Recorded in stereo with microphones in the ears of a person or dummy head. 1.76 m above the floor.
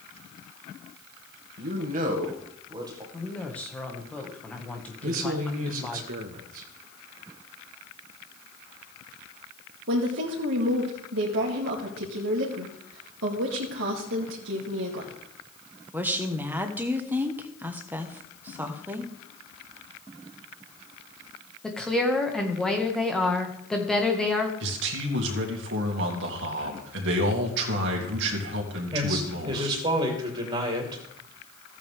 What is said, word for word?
You know what's... Windows are on the boat when I want to... Miscellaneous experiments. When the things were removed, they brought him a particular liquor, of which he caused them to give me a glen. Was she mad, do you think? Asked Beth softly. The clearer and whiter they are, the better they are. His team was ready for him on the hob, and they all tried who should help him to it most. It is folly to deny it.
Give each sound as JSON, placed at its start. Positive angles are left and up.
{"t": 1.6, "sound": "a man speaking", "side_deg": -60, "distance_m": 2.0}
{"t": 3.1, "sound": "a woman speaking", "side_deg": 10, "distance_m": 1.8}
{"t": 5.0, "sound": "a man speaking", "side_deg": -50, "distance_m": 1.4}
{"t": 9.9, "sound": "a woman speaking", "side_deg": -75, "distance_m": 2.0}
{"t": 15.9, "sound": "a woman speaking", "side_deg": -15, "distance_m": 1.3}
{"t": 21.6, "sound": "a woman speaking", "side_deg": 5, "distance_m": 1.8}
{"t": 24.6, "sound": "a man speaking", "side_deg": -75, "distance_m": 2.5}
{"t": 28.9, "sound": "a man speaking", "side_deg": -35, "distance_m": 2.5}